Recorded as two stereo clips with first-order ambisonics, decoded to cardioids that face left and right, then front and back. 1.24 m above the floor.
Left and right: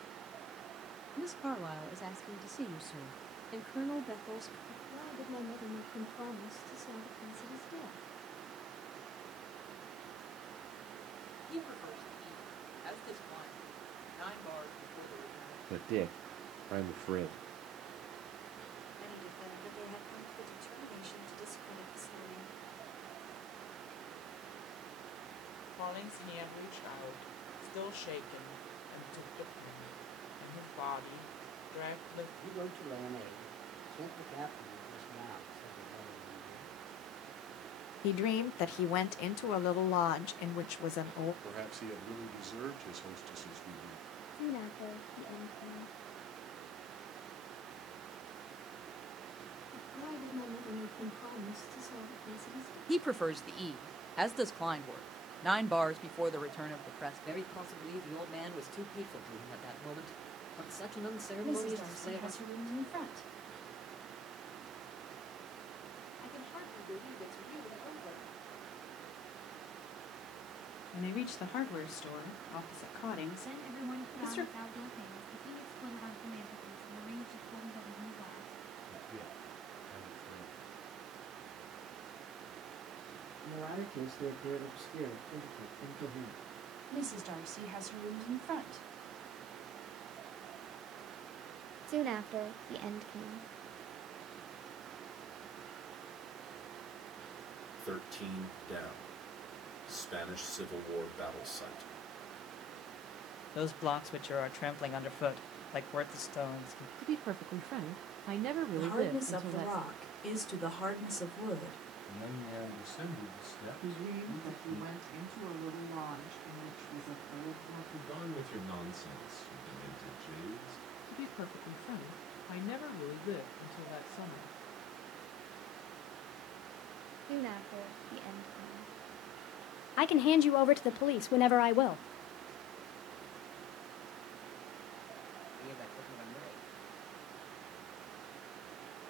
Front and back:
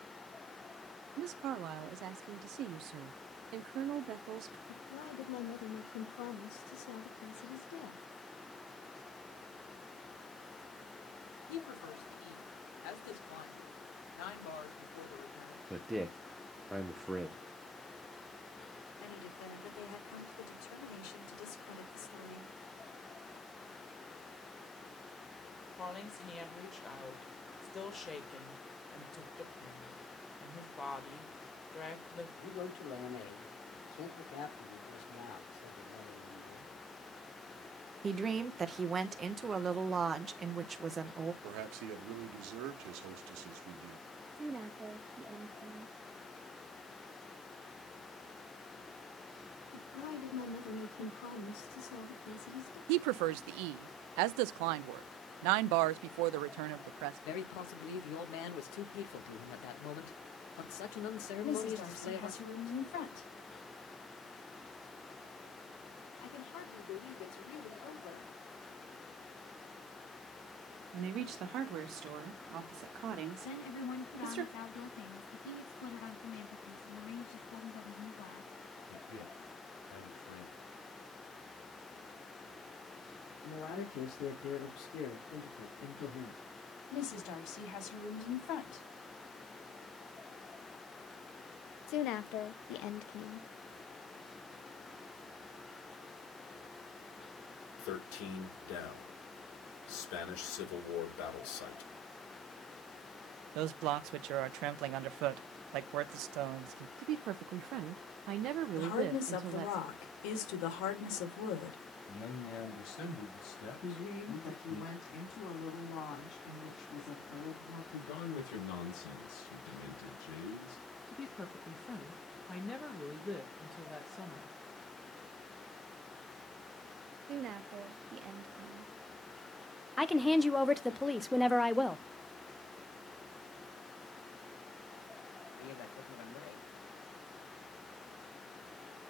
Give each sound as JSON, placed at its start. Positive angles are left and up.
{"t": 1.2, "sound": "a woman speaking", "azimuth_deg": -175, "distance_m": 0.6}
{"t": 4.7, "sound": "a woman speaking", "azimuth_deg": 5, "distance_m": 2.5}
{"t": 11.5, "sound": "a woman speaking", "azimuth_deg": -5, "distance_m": 3.0}
{"t": 15.7, "sound": "a man speaking", "azimuth_deg": -90, "distance_m": 0.8}
{"t": 19.0, "sound": "a woman speaking", "azimuth_deg": -15, "distance_m": 4.5}
{"t": 25.8, "sound": "a woman speaking", "azimuth_deg": 75, "distance_m": 1.9}
{"t": 32.4, "sound": "a man speaking", "azimuth_deg": -35, "distance_m": 2.5}
{"t": 38.0, "sound": "a woman speaking", "azimuth_deg": 110, "distance_m": 1.0}
{"t": 41.4, "sound": "a man speaking", "azimuth_deg": -155, "distance_m": 1.7}
{"t": 44.4, "sound": "a woman speaking", "azimuth_deg": 100, "distance_m": 1.6}
{"t": 49.7, "sound": "a woman speaking", "azimuth_deg": 20, "distance_m": 4.0}
{"t": 52.9, "sound": "a woman speaking", "azimuth_deg": -175, "distance_m": 0.6}
{"t": 57.2, "sound": "a man speaking", "azimuth_deg": 0, "distance_m": 1.9}
{"t": 61.4, "sound": "a woman speaking", "azimuth_deg": -20, "distance_m": 6.0}
{"t": 66.2, "sound": "a woman speaking", "azimuth_deg": 20, "distance_m": 3.0}
{"t": 70.9, "sound": "a woman speaking", "azimuth_deg": 135, "distance_m": 1.4}
{"t": 73.4, "sound": "a woman speaking", "azimuth_deg": 5, "distance_m": 7.0}
{"t": 78.9, "sound": "a man speaking", "azimuth_deg": -25, "distance_m": 4.5}
{"t": 83.4, "sound": "a man speaking", "azimuth_deg": -35, "distance_m": 3.5}
{"t": 86.9, "sound": "a woman speaking", "azimuth_deg": -40, "distance_m": 3.0}
{"t": 91.9, "sound": "a woman speaking", "azimuth_deg": -35, "distance_m": 0.9}
{"t": 97.8, "sound": "a man speaking", "azimuth_deg": 0, "distance_m": 5.0}
{"t": 103.5, "sound": "a man speaking", "azimuth_deg": 145, "distance_m": 0.8}
{"t": 107.0, "sound": "a woman speaking", "azimuth_deg": -135, "distance_m": 0.7}
{"t": 108.8, "sound": "a woman speaking", "azimuth_deg": 5, "distance_m": 3.5}
{"t": 112.1, "sound": "a man speaking", "azimuth_deg": 30, "distance_m": 3.0}
{"t": 113.8, "sound": "a woman speaking", "azimuth_deg": -50, "distance_m": 2.5}
{"t": 117.9, "sound": "a man speaking", "azimuth_deg": 5, "distance_m": 5.5}
{"t": 121.1, "sound": "a woman speaking", "azimuth_deg": 80, "distance_m": 1.4}
{"t": 127.3, "sound": "a woman speaking", "azimuth_deg": -120, "distance_m": 1.1}
{"t": 130.0, "sound": "a woman speaking", "azimuth_deg": 85, "distance_m": 0.6}
{"t": 135.6, "sound": "a man speaking", "azimuth_deg": -10, "distance_m": 4.5}